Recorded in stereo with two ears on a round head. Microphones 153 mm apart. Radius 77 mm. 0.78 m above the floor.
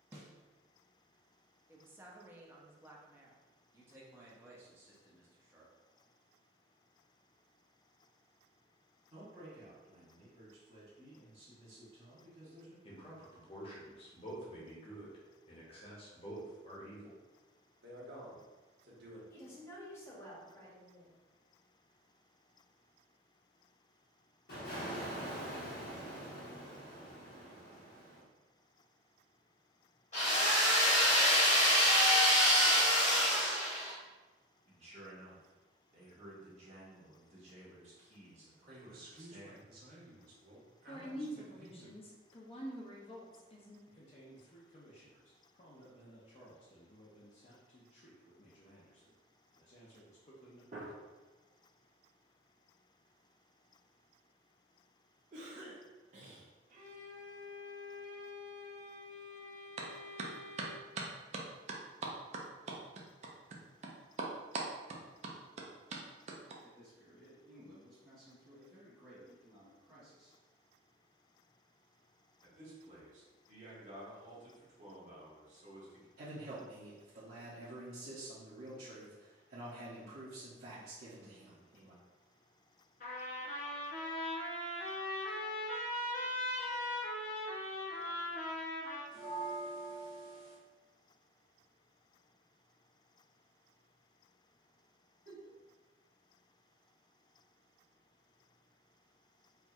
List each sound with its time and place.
0.1 s a snare drum: 15° right (ahead or behind), 1.2 m
1.7 s a woman speaking: 10° right (ahead or behind), 0.6 m
3.7 s a man speaking: 15° right (ahead or behind), 0.9 m
9.1 s a man speaking: 30° right (ahead or behind), 1.8 m
12.8 s a man speaking: 35° left (ahead or behind), 0.9 m
17.8 s a man speaking: 70° right (ahead or behind), 1.3 m
19.3 s a woman speaking: 15° left (ahead or behind), 1.1 m
24.5 s an explosion: 60° left (ahead or behind), 1.6 m
30.1 s a drill: 40° left (ahead or behind), 1.7 m
34.7 s a man speaking: 40° right (ahead or behind), 1.3 m
38.6 s a man speaking: 55° right (ahead or behind), 1.4 m
40.9 s a woman speaking: 35° left (ahead or behind), 0.8 m
43.9 s a man speaking: 40° left (ahead or behind), 0.6 m
50.7 s a gunshot: 45° right (ahead or behind), 1.1 m
55.3 s a cough: 40° right (ahead or behind), 0.6 m
56.7 s a violin: 45° right (ahead or behind), 0.8 m
59.8 s a clap: 40° right (ahead or behind), 0.5 m
66.6 s a man speaking: 5° right (ahead or behind), 1.4 m
72.4 s a man speaking: 45° right (ahead or behind), 1.7 m
76.2 s a man speaking: 60° right (ahead or behind), 0.9 m
83.0 s a trumpet: 50° left (ahead or behind), 1.4 m
89.1 s a bell: 55° right (ahead or behind), 1.4 m
95.2 s a giggle: 55° right (ahead or behind), 1.6 m